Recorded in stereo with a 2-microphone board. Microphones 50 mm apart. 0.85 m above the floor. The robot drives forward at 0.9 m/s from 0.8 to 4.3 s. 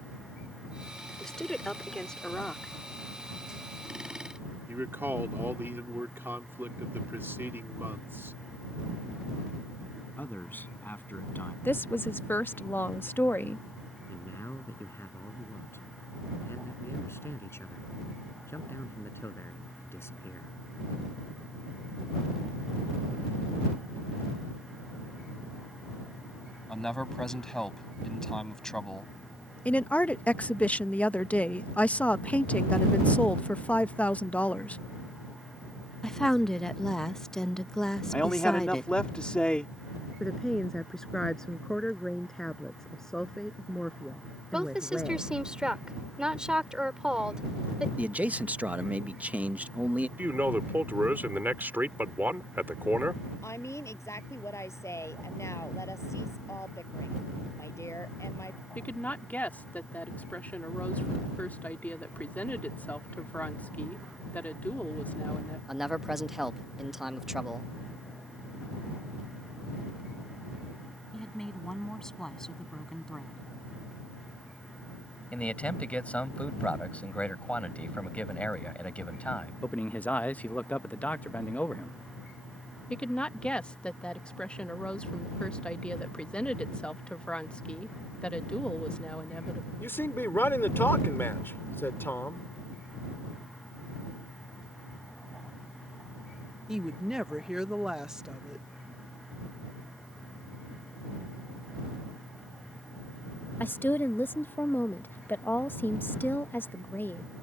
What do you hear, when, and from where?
1.2 s a woman speaking: 10° left (ahead or behind); by 2.7 s 20° left (ahead or behind)
4.7 s a man speaking: 50° right (ahead or behind)
10.2 s a man speaking: 40° left (ahead or behind)
11.7 s a woman speaking: 50° left (ahead or behind)
14.1 s a man speaking: 60° left (ahead or behind)
26.7 s a man speaking: 10° left (ahead or behind)
29.6 s a woman speaking: 30° left (ahead or behind)
36.0 s a woman speaking: 10° left (ahead or behind)
38.1 s a man speaking: 20° left (ahead or behind)
40.2 s a woman speaking: 10° left (ahead or behind)
44.5 s a woman speaking: 15° right (ahead or behind)
48.0 s a man speaking: 30° right (ahead or behind)
50.2 s a man speaking: 40° right (ahead or behind)
53.4 s a woman speaking: 90° left
58.8 s a woman speaking: 35° left (ahead or behind)
65.7 s a man speaking: 5° right (ahead or behind)
71.1 s a woman speaking: 10° left (ahead or behind)
75.3 s a man speaking: 25° left (ahead or behind)
79.6 s a man speaking: 35° left (ahead or behind)
82.9 s a woman speaking: 20° left (ahead or behind)
89.8 s a man speaking: 50° left (ahead or behind)
96.7 s a woman speaking: 10° right (ahead or behind)
103.6 s a woman speaking: 45° left (ahead or behind)